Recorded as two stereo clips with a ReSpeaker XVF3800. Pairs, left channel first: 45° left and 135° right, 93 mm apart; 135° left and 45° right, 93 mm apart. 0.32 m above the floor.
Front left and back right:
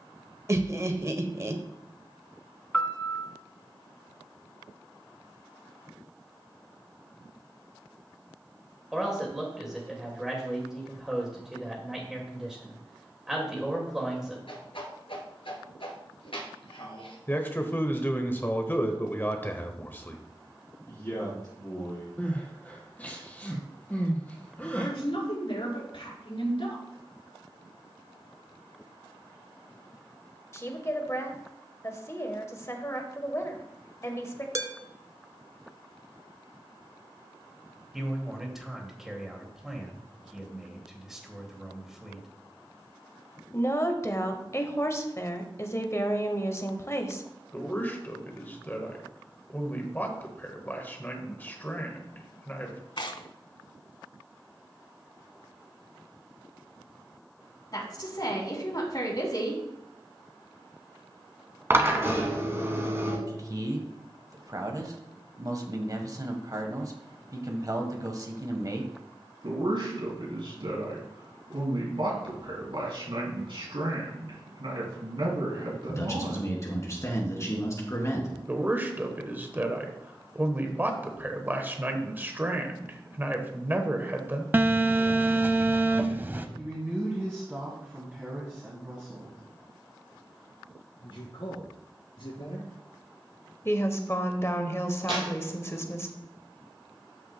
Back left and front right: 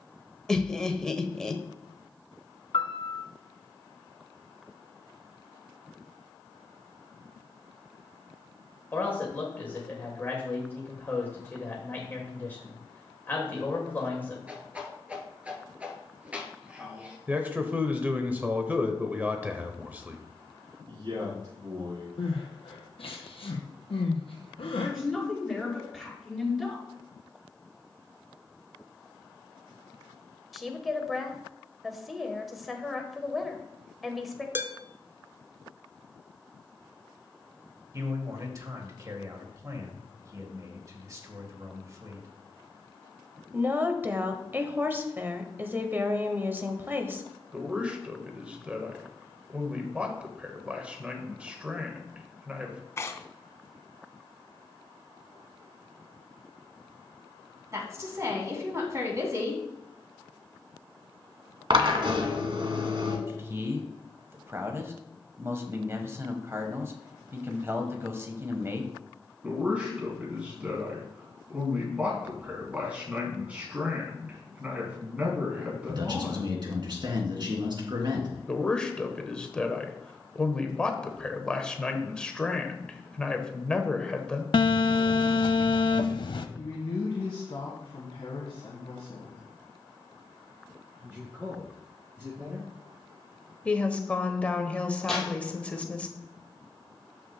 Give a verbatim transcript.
Or else it looked as if it had gradually decomposed into that nightmare condition, out of the overflowings of... The extra food is doing us all good, but we ought to have more sleep. Yeah, boy. There's nothing there but packing and dump. She would get a breath of sea air to set her up for the winter, and be spent... He only wanted time to carry out a plan he had made to destroy the Roman fleet. No doubt a horse fair is a very amusing place. The worst of it is that I only bought the pair last night in the Strand, and I have... That's to say, if you're not very busy. Should he, the proudest, most magnificent of cardinals, be compelled to go seeking a mate? The worst of it is that I only bought the pair last night in the Strand, and I have never had them. The Duchess was made to understand that she must prevent. The worst of it is that I only bought the pair last night in the Strand, and I have never had them. He renewed his stock from Paris and Brussels. Would you call? Is it better? He has gone downhill sadly since his mis...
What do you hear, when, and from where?
0.5 s laughter: 145° right, 1.0 m
2.7 s a piano: 125° left, 1.4 m
8.9 s a man speaking: 150° left, 1.6 m
14.5 s a whoosh: 30° left, 1.8 m
17.3 s a man speaking: 5° left, 0.9 m
20.9 s a man speaking: 10° right, 5 m
22.2 s crying: 120° left, 1.7 m
24.8 s a woman speaking: 40° left, 5 m
30.5 s a woman speaking: 45° left, 1.2 m
34.5 s dishes clattering: 100° right, 0.7 m
37.9 s a man speaking: 50° right, 1.8 m
43.5 s a woman speaking: 10° left, 1.0 m
47.5 s a man speaking: 15° left, 1.3 m
53.0 s tearing paper: 75° left, 0.8 m
57.7 s a woman speaking: 10° left, 3 m
61.7 s a drill: 70° right, 1.5 m
63.3 s a man speaking: 100° right, 1.4 m
69.4 s a man speaking: 120° right, 2.5 m
75.9 s a man speaking: 10° right, 2.5 m
78.5 s a man speaking: 160° right, 1.1 m
84.5 s a phone buzzing: 160° left, 0.6 m
86.6 s a man speaking: 160° left, 2.5 m
91.0 s a man speaking: 20° left, 3.5 m
93.7 s a woman speaking: 75° left, 1.0 m
95.1 s tearing paper: 140° right, 4.5 m